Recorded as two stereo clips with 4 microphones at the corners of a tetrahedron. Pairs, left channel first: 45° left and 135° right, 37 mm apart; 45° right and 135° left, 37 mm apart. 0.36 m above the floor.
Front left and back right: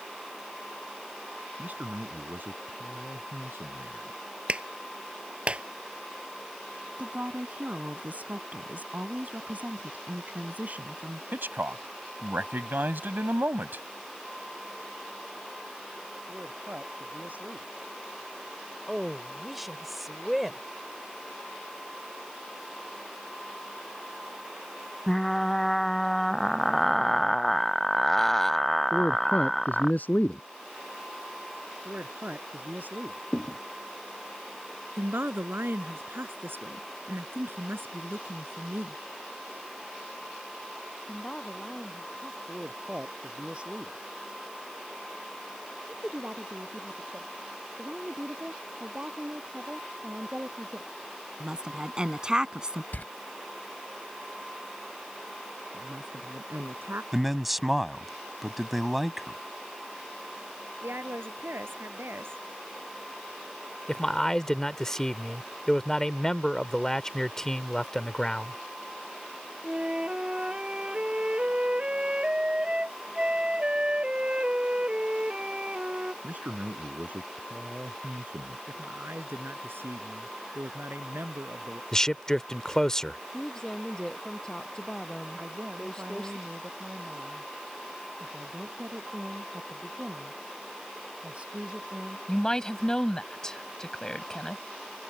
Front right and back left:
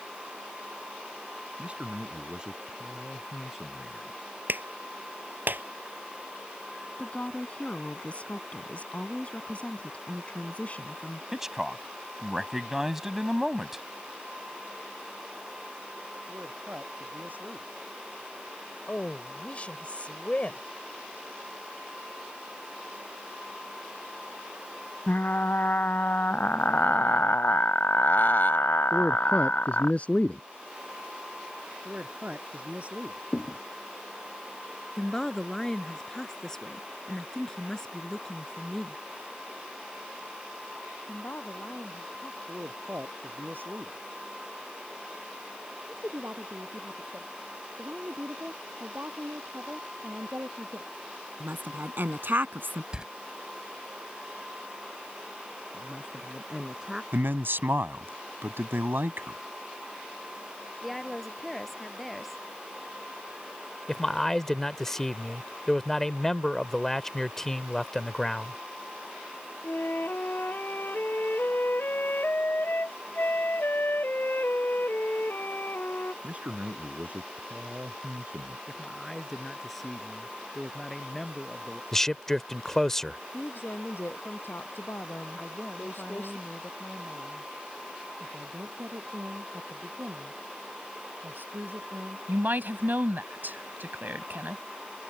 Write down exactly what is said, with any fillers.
Mister Knightley was a tall, handsome man. The broader hero of the sculptor is always represented in a transition from Hitchcock recognized it in a moment. Your cut is misleading. Oh, we should swim. The word hut is misleading. The word hut is misleading. Simba the lion has passed this way, and I think he must be looking for me. Simba the lion has passed. The word hut is misleading. What would you rather be if you had a choice? Divinely beautiful, or dazzlingly clever, or angelically good? Must have had an attack of some... Must have had an attack. The men smiled, but did they like her? The idlers of Paris had theirs. If my eyes did not deceive me, there was not a member of the Latchmere team left on the ground. Mister Knightley was a tall, handsome man. If my eyes did not deceive me, there was not a member of the... The ship drifted closer. We examined it from top to bottom. I then finally made up my mind. If I don't get it in at the beginning, I'll squeeze it in. You might have known that, declared Kenneth.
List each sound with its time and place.
1.6 s a man speaking: 170° right; by 4.2 s 140° right
4.5 s a clap: 165° left
7.0 s a woman speaking: 95° right
11.3 s a man speaking: 145° right
16.3 s a man speaking: straight behind
18.9 s a woman speaking: 50° right
25.1 s frying: 35° right
28.9 s a man speaking: 5° left
31.9 s a man speaking: 175° right
33.3 s a thud: 5° right
35.0 s a woman speaking: 120° right
41.1 s a woman speaking: 20° right
42.5 s a man speaking: 165° left
45.9 s a woman speaking: 170° left
51.4 s a woman speaking: 160° left
52.9 s a door slam: 70° left
55.7 s a woman speaking: 155° right
57.1 s a man speaking: 140° left
60.8 s a woman speaking: 130° right
63.9 s a man speaking: 5° left
69.6 s a flute: 70° right
76.2 s a man speaking: 175° right
78.7 s a man speaking: 130° right
81.9 s a man speaking: 10° left
83.3 s a woman speaking: 25° right
85.4 s a woman speaking: 90° right
88.2 s a woman speaking: 165° left
92.3 s a woman speaking: 115° left